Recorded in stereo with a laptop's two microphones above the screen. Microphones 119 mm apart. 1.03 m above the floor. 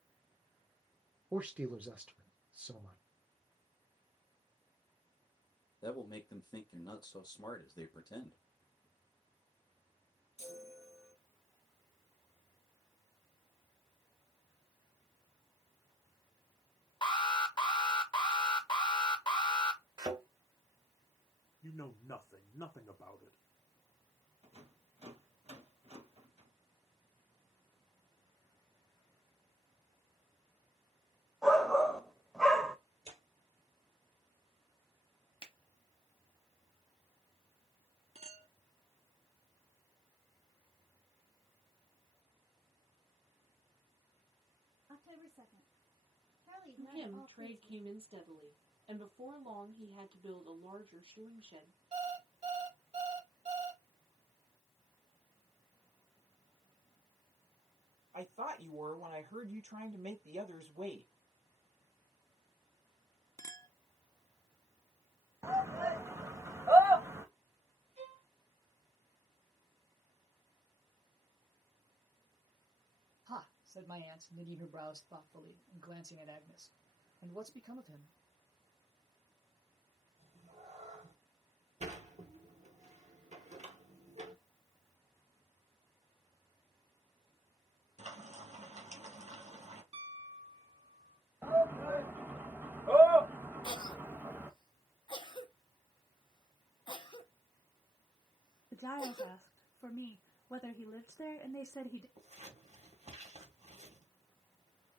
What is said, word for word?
Or Steelers estimate, so much. That will make them think you're not so smart as they pretend. You know nothing, nothing about it. October second. Charlie, For him, trade came in steadily, and before long he had to build a larger shoeing shed. I thought you were when I heard you trying to make the others wait. Ha, said my aunt, knitting her brows thoughtfully and glancing at Agnes. And what's become of him? The Giles asked, for me, whether he lived there, and they said he did.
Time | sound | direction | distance
1.3 | a man speaking | 10° right (ahead or behind) | 0.5 m
5.8 | a man speaking | 35° left (ahead or behind) | 1.0 m
10.4 | a chime | 75° right (ahead or behind) | 3 m
17.0 | an alarm | 40° left (ahead or behind) | 0.7 m
20.0 | a thud | 40° right (ahead or behind) | 1.6 m
21.6 | a man speaking | 25° left (ahead or behind) | 0.6 m
24.4 | a rattle | 65° right (ahead or behind) | 1.7 m
31.4 | a shout | 5° left (ahead or behind) | 0.5 m
33.0 | tearing paper | 60° right (ahead or behind) | 2.5 m
35.4 | a finger snap | 45° left (ahead or behind) | 1.1 m
38.1 | a clink | 60° right (ahead or behind) | 1.4 m
44.9 | a woman speaking | 35° right (ahead or behind) | 1.6 m
46.8 | a woman speaking | 50° right (ahead or behind) | 1.6 m
51.9 | an alarm clock | 65° right (ahead or behind) | 1.9 m
58.1 | a woman speaking | 75° right (ahead or behind) | 1.5 m
63.4 | a clink | 25° left (ahead or behind) | 0.8 m
65.4 | a shout | 25° right (ahead or behind) | 0.9 m
68.0 | a violin | 70° right (ahead or behind) | 1.3 m
73.3 | a man speaking | 35° right (ahead or behind) | 1.2 m
80.2 | a cat meowing | 70° right (ahead or behind) | 1.8 m
81.8 | a sliding door | 70° right (ahead or behind) | 1.1 m
88.0 | frying | 70° right (ahead or behind) | 1.4 m
89.9 | a piano | 60° right (ahead or behind) | 1.8 m
91.4 | a shout | 15° right (ahead or behind) | 1.2 m
93.6 | a cough | 40° left (ahead or behind) | 0.5 m
98.7 | a woman speaking | 25° left (ahead or behind) | 0.8 m
102.2 | scissors | 70° right (ahead or behind) | 1.3 m